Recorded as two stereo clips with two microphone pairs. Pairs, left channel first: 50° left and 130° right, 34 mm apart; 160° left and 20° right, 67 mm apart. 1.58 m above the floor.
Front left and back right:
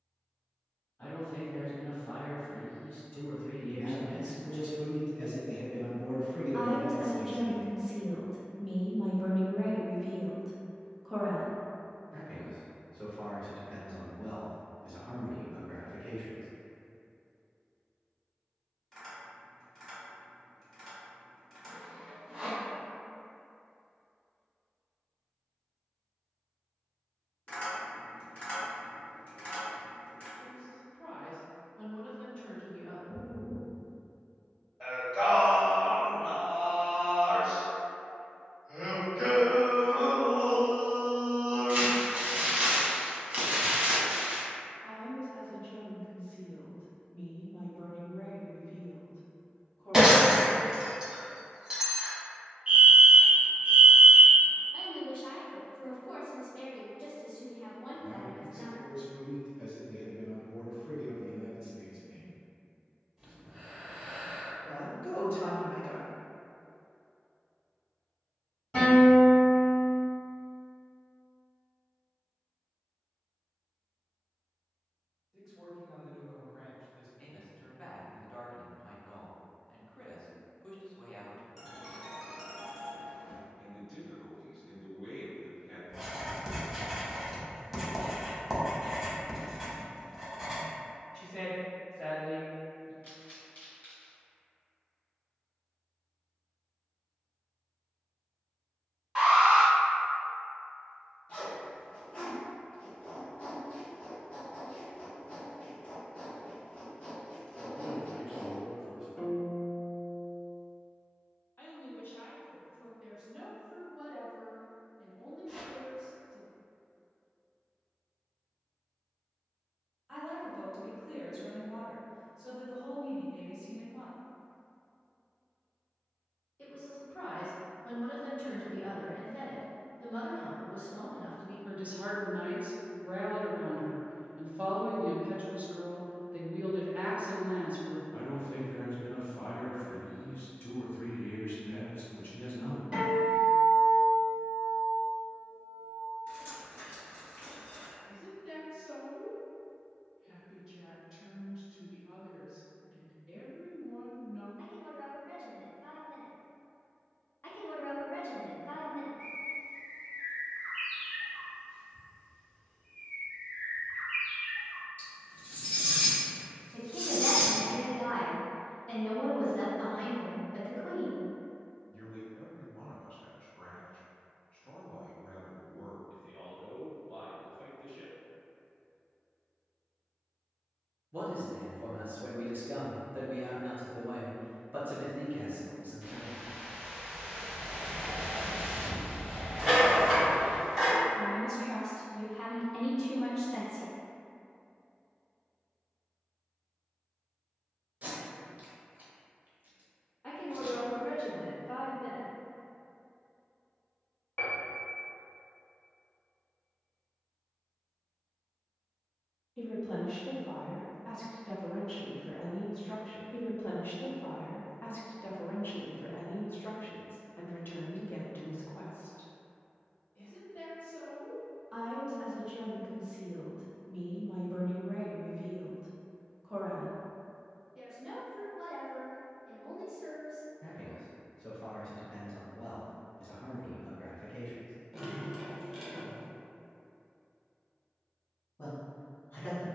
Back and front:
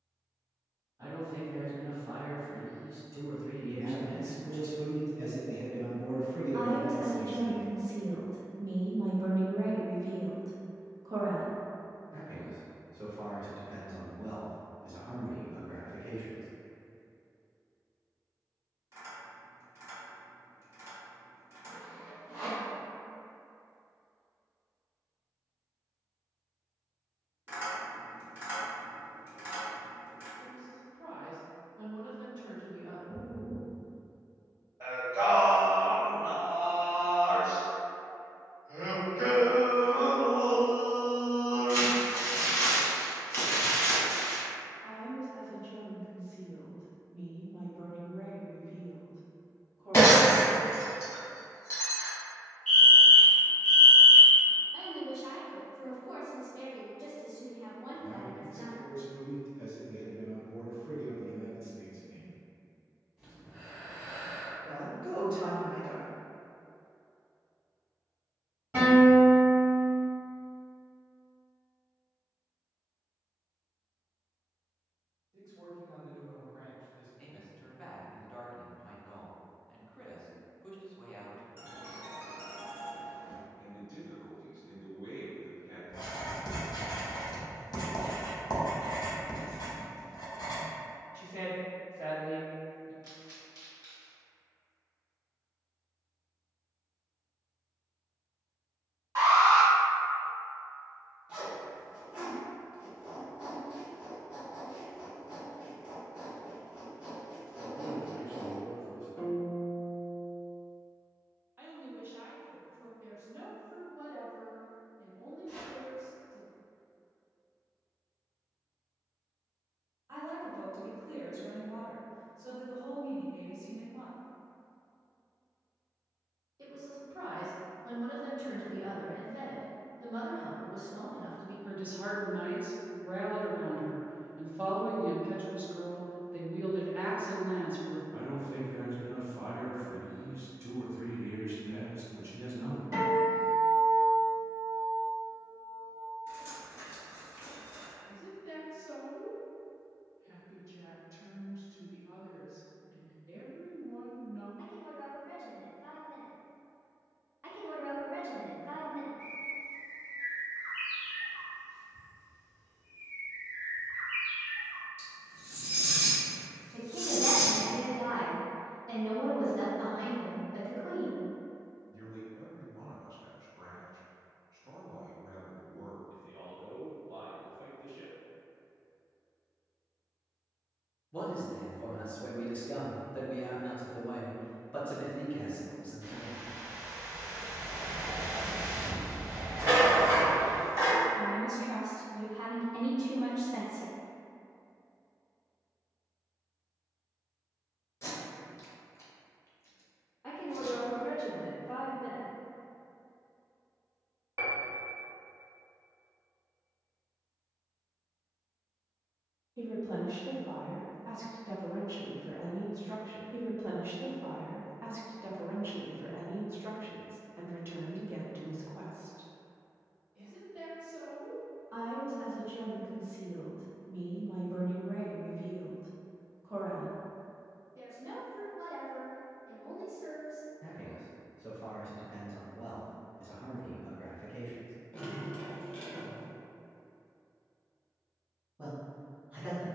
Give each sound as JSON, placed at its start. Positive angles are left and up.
{"t": 1.0, "sound": "a man speaking", "azimuth_deg": 20, "distance_m": 1.2}
{"t": 3.7, "sound": "a man speaking", "azimuth_deg": -50, "distance_m": 1.5}
{"t": 6.5, "sound": "a woman speaking", "azimuth_deg": -45, "distance_m": 0.7}
{"t": 12.1, "sound": "a man speaking", "azimuth_deg": -10, "distance_m": 0.8}
{"t": 18.9, "sound": "tapping", "azimuth_deg": -30, "distance_m": 1.7}
{"t": 21.6, "sound": "sawing", "azimuth_deg": -70, "distance_m": 1.2}
{"t": 27.5, "sound": "tapping", "azimuth_deg": 25, "distance_m": 1.6}
{"t": 30.4, "sound": "a woman speaking", "azimuth_deg": -10, "distance_m": 1.0}
{"t": 33.1, "sound": "knocking", "azimuth_deg": 105, "distance_m": 1.0}
{"t": 34.8, "sound": "singing", "azimuth_deg": -45, "distance_m": 1.6}
{"t": 41.7, "sound": "crumpling", "azimuth_deg": -160, "distance_m": 0.7}
{"t": 44.8, "sound": "a woman speaking", "azimuth_deg": 40, "distance_m": 1.0}
{"t": 49.9, "sound": "breaking glass", "azimuth_deg": 175, "distance_m": 0.8}
{"t": 52.7, "sound": "a fire alarm", "azimuth_deg": -125, "distance_m": 0.6}
{"t": 54.7, "sound": "a woman speaking", "azimuth_deg": 5, "distance_m": 0.6}
{"t": 57.9, "sound": "a man speaking", "azimuth_deg": -55, "distance_m": 1.4}
{"t": 63.2, "sound": "breathing", "azimuth_deg": -65, "distance_m": 1.2}
{"t": 64.6, "sound": "a woman speaking", "azimuth_deg": 40, "distance_m": 0.9}
{"t": 68.7, "sound": "a guitar", "azimuth_deg": 15, "distance_m": 1.6}
{"t": 75.3, "sound": "a man speaking", "azimuth_deg": -40, "distance_m": 1.2}
{"t": 77.2, "sound": "a man speaking", "azimuth_deg": 95, "distance_m": 0.5}
{"t": 81.6, "sound": "a ringtone", "azimuth_deg": -40, "distance_m": 1.0}
{"t": 83.6, "sound": "a man speaking", "azimuth_deg": -35, "distance_m": 1.3}
{"t": 85.9, "sound": "writing", "azimuth_deg": 145, "distance_m": 0.5}
{"t": 91.1, "sound": "a woman speaking", "azimuth_deg": -30, "distance_m": 1.2}
{"t": 93.0, "sound": "a pop", "azimuth_deg": 0, "distance_m": 1.3}
{"t": 99.2, "sound": "an alarm", "azimuth_deg": -55, "distance_m": 1.4}
{"t": 101.3, "sound": "a zipper", "azimuth_deg": 35, "distance_m": 0.9}
{"t": 107.6, "sound": "a man speaking", "azimuth_deg": -55, "distance_m": 1.4}
{"t": 109.2, "sound": "a guitar", "azimuth_deg": 120, "distance_m": 0.8}
{"t": 111.6, "sound": "a woman speaking", "azimuth_deg": 35, "distance_m": 0.6}
{"t": 113.0, "sound": "a woman speaking", "azimuth_deg": -50, "distance_m": 1.4}
{"t": 115.5, "sound": "a whoosh", "azimuth_deg": 180, "distance_m": 1.5}
{"t": 120.1, "sound": "a woman speaking", "azimuth_deg": -55, "distance_m": 1.3}
{"t": 126.6, "sound": "a woman speaking", "azimuth_deg": 5, "distance_m": 0.9}
{"t": 131.7, "sound": "a woman speaking", "azimuth_deg": -85, "distance_m": 0.5}
{"t": 138.1, "sound": "a man speaking", "azimuth_deg": 30, "distance_m": 0.7}
{"t": 142.9, "sound": "a guitar", "azimuth_deg": -60, "distance_m": 1.2}
{"t": 146.3, "sound": "dripping", "azimuth_deg": 25, "distance_m": 1.3}
{"t": 148.0, "sound": "a woman speaking", "azimuth_deg": -50, "distance_m": 1.6}
{"t": 154.6, "sound": "a woman speaking", "azimuth_deg": -160, "distance_m": 0.5}
{"t": 157.4, "sound": "a woman speaking", "azimuth_deg": 35, "distance_m": 0.6}
{"t": 159.2, "sound": "a bird", "azimuth_deg": 50, "distance_m": 1.3}
{"t": 165.0, "sound": "cutlery clinking", "azimuth_deg": 30, "distance_m": 1.4}
{"t": 166.7, "sound": "a woman speaking", "azimuth_deg": 0, "distance_m": 1.0}
{"t": 171.9, "sound": "a man speaking", "azimuth_deg": 0, "distance_m": 0.8}
{"t": 176.1, "sound": "a man speaking", "azimuth_deg": -15, "distance_m": 1.0}
{"t": 181.1, "sound": "a man speaking", "azimuth_deg": -135, "distance_m": 0.7}
{"t": 186.0, "sound": "a whoosh", "azimuth_deg": -65, "distance_m": 0.8}
{"t": 189.6, "sound": "a rattle", "azimuth_deg": -40, "distance_m": 1.7}
{"t": 191.2, "sound": "a woman speaking", "azimuth_deg": -30, "distance_m": 0.9}
{"t": 198.0, "sound": "tape being pulled", "azimuth_deg": -155, "distance_m": 0.5}
{"t": 200.2, "sound": "a woman speaking", "azimuth_deg": 95, "distance_m": 0.6}
{"t": 204.4, "sound": "a piano", "azimuth_deg": 20, "distance_m": 0.5}
{"t": 209.6, "sound": "a woman speaking", "azimuth_deg": -35, "distance_m": 0.9}
{"t": 213.3, "sound": "a woman speaking", "azimuth_deg": 35, "distance_m": 0.5}
{"t": 220.2, "sound": "a woman speaking", "azimuth_deg": 50, "distance_m": 0.8}
{"t": 221.7, "sound": "a woman speaking", "azimuth_deg": -70, "distance_m": 0.8}
{"t": 227.8, "sound": "a woman speaking", "azimuth_deg": -55, "distance_m": 1.1}
{"t": 230.6, "sound": "a man speaking", "azimuth_deg": 105, "distance_m": 0.8}
{"t": 234.9, "sound": "dripping", "azimuth_deg": 180, "distance_m": 0.6}
{"t": 238.6, "sound": "a man speaking", "azimuth_deg": 45, "distance_m": 0.9}